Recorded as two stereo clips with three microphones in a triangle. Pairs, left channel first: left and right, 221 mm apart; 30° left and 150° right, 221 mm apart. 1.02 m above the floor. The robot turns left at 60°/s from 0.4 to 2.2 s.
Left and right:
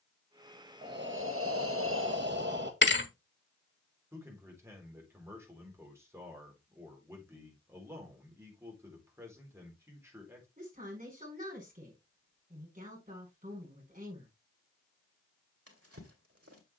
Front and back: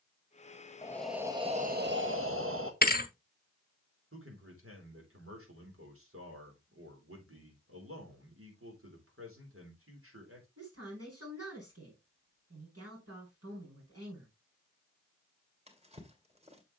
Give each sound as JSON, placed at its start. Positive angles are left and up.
{"t": 0.8, "sound": "breathing", "azimuth_deg": -45, "distance_m": 1.4}
{"t": 2.8, "sound": "a thud", "azimuth_deg": 70, "distance_m": 1.1}
{"t": 4.1, "sound": "a man speaking", "azimuth_deg": -170, "distance_m": 4.0}
{"t": 10.6, "sound": "a woman speaking", "azimuth_deg": -145, "distance_m": 6.0}
{"t": 15.7, "sound": "a drawer", "azimuth_deg": -85, "distance_m": 2.0}